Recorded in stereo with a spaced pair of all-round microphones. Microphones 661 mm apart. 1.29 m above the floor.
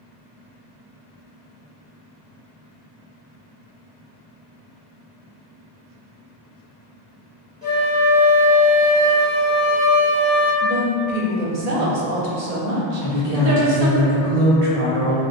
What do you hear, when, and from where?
7.6 s a flute: 5° right (ahead or behind), 1.6 m
10.6 s a woman speaking: 65° right (ahead or behind), 0.8 m
13.0 s a woman speaking: 45° right (ahead or behind), 1.3 m